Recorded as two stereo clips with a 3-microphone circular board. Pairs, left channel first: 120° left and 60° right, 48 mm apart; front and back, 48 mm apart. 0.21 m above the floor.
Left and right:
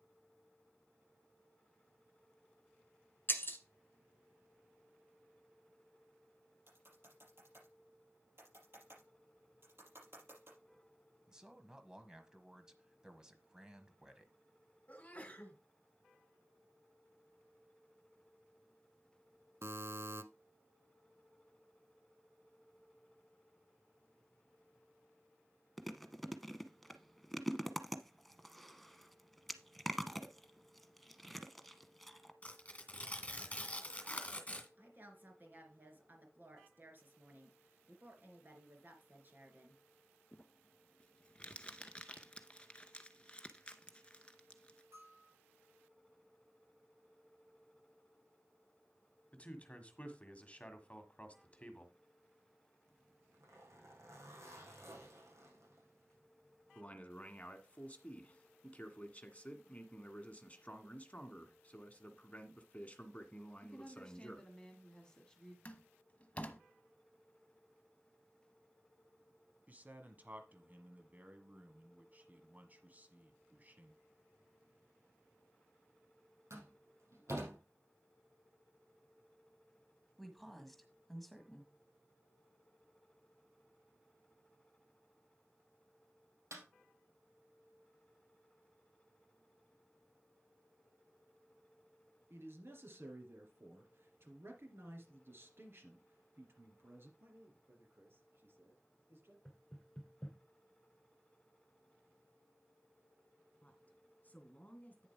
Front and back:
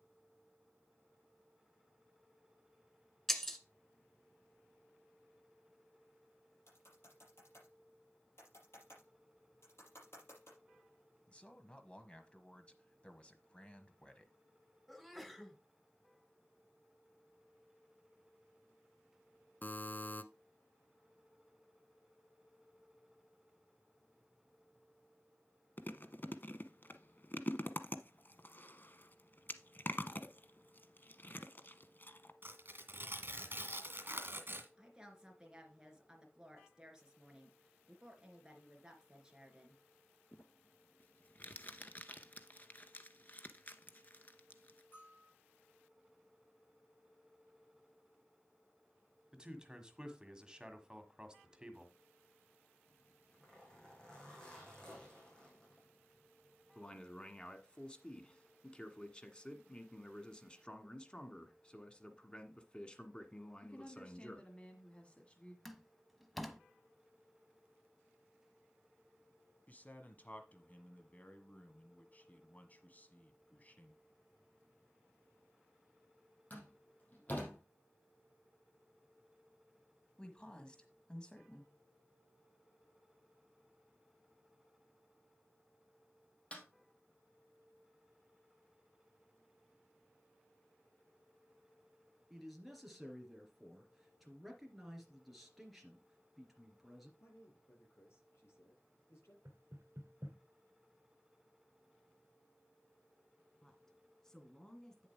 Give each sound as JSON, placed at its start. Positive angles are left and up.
{"t": 3.3, "sound": "breaking glass", "azimuth_deg": 80, "distance_m": 1.2}
{"t": 6.7, "sound": "typing on a keyboard", "azimuth_deg": -30, "distance_m": 6.5}
{"t": 11.3, "sound": "a man speaking", "azimuth_deg": -10, "distance_m": 1.2}
{"t": 14.9, "sound": "a sneeze", "azimuth_deg": 85, "distance_m": 1.9}
{"t": 19.6, "sound": "a buzzer", "azimuth_deg": -45, "distance_m": 0.8}
{"t": 25.8, "sound": "chewing", "azimuth_deg": 30, "distance_m": 0.8}
{"t": 32.4, "sound": "tearing paper", "azimuth_deg": 170, "distance_m": 2.0}
{"t": 34.8, "sound": "a woman speaking", "azimuth_deg": -105, "distance_m": 3.0}
{"t": 40.3, "sound": "crumpling", "azimuth_deg": 50, "distance_m": 0.9}
{"t": 44.9, "sound": "a bell", "azimuth_deg": -45, "distance_m": 5.0}
{"t": 49.3, "sound": "a man speaking", "azimuth_deg": 130, "distance_m": 1.5}
{"t": 52.9, "sound": "a zipper", "azimuth_deg": -70, "distance_m": 5.0}
{"t": 56.8, "sound": "a man speaking", "azimuth_deg": 60, "distance_m": 1.5}
{"t": 63.6, "sound": "a woman speaking", "azimuth_deg": 50, "distance_m": 1.8}
{"t": 65.7, "sound": "a door slam", "azimuth_deg": 90, "distance_m": 0.9}
{"t": 69.7, "sound": "a man speaking", "azimuth_deg": -35, "distance_m": 1.2}
{"t": 76.5, "sound": "a door slam", "azimuth_deg": -55, "distance_m": 5.5}
{"t": 80.2, "sound": "a woman speaking", "azimuth_deg": 35, "distance_m": 1.5}
{"t": 86.5, "sound": "a snare drum", "azimuth_deg": -65, "distance_m": 2.5}
{"t": 92.3, "sound": "a man speaking", "azimuth_deg": -90, "distance_m": 3.0}
{"t": 97.2, "sound": "a man speaking", "azimuth_deg": -25, "distance_m": 5.5}
{"t": 99.5, "sound": "knocking", "azimuth_deg": -165, "distance_m": 2.5}
{"t": 103.6, "sound": "a woman speaking", "azimuth_deg": 75, "distance_m": 2.5}